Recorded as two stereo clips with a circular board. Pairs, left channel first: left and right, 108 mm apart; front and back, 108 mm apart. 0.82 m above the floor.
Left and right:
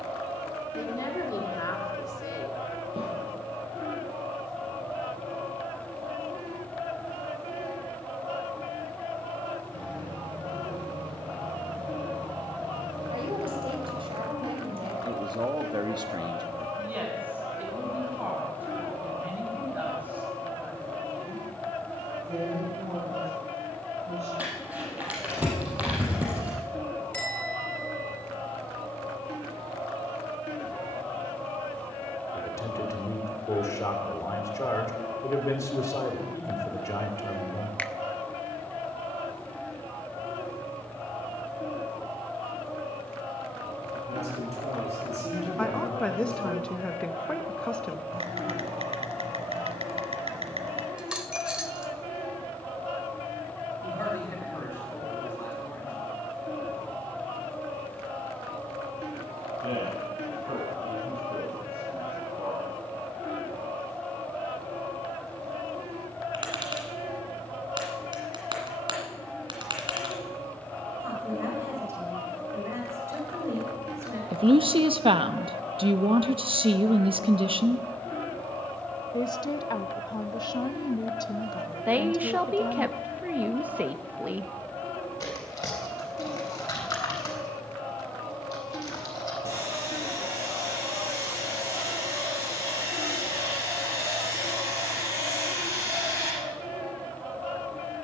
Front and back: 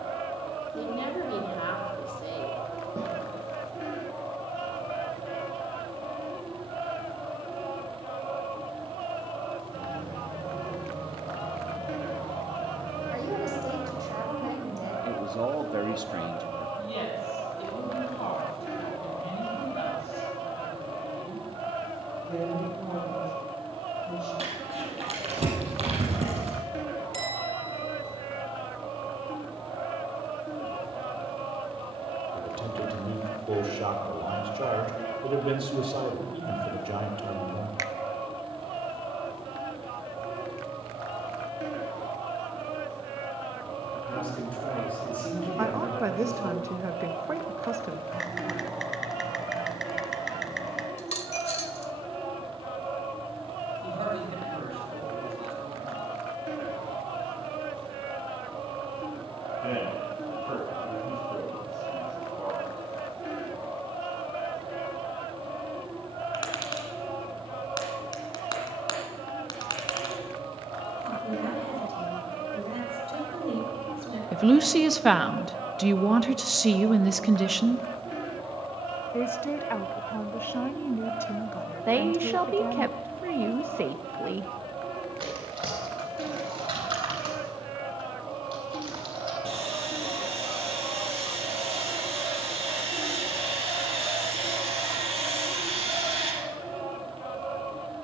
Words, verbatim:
They've never been half the same. Are you a mistake to travel night and day? It was all very strange. Yes, it would be hard to imagine anything else without a brain. Very important. Push. If attempted to meet full shot the lion's charge would have been suicidal, even for the giant turning one. Ask him twice. It seemed to I be ought by enough this time to have been quite accustomed. He hardly had courage to open his last lunch. Then, Kirk drew his bow and smashed the bark. Without hesitating, the rats took the leap and swam. If Lucy is found, do you want her to see you in this condition? They stared out upon the shiny new tin gutter. They shall be again. kept for you safely.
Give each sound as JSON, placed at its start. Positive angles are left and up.
{"t": 0.8, "sound": "a woman speaking", "azimuth_deg": 35, "distance_m": 2.0}
{"t": 3.0, "sound": "a snare drum", "azimuth_deg": -120, "distance_m": 5.5}
{"t": 9.7, "sound": "a microwave", "azimuth_deg": -45, "distance_m": 7.0}
{"t": 13.1, "sound": "a woman speaking", "azimuth_deg": -125, "distance_m": 3.5}
{"t": 15.0, "sound": "a man speaking", "azimuth_deg": -135, "distance_m": 1.0}
{"t": 16.8, "sound": "a woman speaking", "azimuth_deg": -15, "distance_m": 5.0}
{"t": 22.2, "sound": "a woman speaking", "azimuth_deg": -100, "distance_m": 7.0}
{"t": 24.4, "sound": "crumpling", "azimuth_deg": -165, "distance_m": 4.5}
{"t": 27.1, "sound": "a bell", "azimuth_deg": 165, "distance_m": 6.0}
{"t": 32.4, "sound": "a man speaking", "azimuth_deg": 150, "distance_m": 2.0}
{"t": 37.8, "sound": "a finger snap", "azimuth_deg": 160, "distance_m": 0.7}
{"t": 43.9, "sound": "a man speaking", "azimuth_deg": -75, "distance_m": 9.0}
{"t": 45.6, "sound": "a woman speaking", "azimuth_deg": 160, "distance_m": 1.1}
{"t": 48.1, "sound": "typing on a keyboard", "azimuth_deg": -95, "distance_m": 1.4}
{"t": 51.0, "sound": "a dropped coin", "azimuth_deg": -10, "distance_m": 1.4}
{"t": 53.8, "sound": "a man speaking", "azimuth_deg": 160, "distance_m": 6.0}
{"t": 59.6, "sound": "a man speaking", "azimuth_deg": -120, "distance_m": 9.0}
{"t": 66.3, "sound": "tapping", "azimuth_deg": -50, "distance_m": 2.0}
{"t": 71.0, "sound": "a woman speaking", "azimuth_deg": -155, "distance_m": 5.0}
{"t": 74.3, "sound": "a woman speaking", "azimuth_deg": -90, "distance_m": 0.6}
{"t": 79.1, "sound": "a woman speaking", "azimuth_deg": 60, "distance_m": 0.6}
{"t": 81.9, "sound": "a woman speaking", "azimuth_deg": -145, "distance_m": 0.6}
{"t": 85.2, "sound": "tearing paper", "azimuth_deg": 145, "distance_m": 3.5}
{"t": 89.5, "sound": "sawing", "azimuth_deg": -155, "distance_m": 5.5}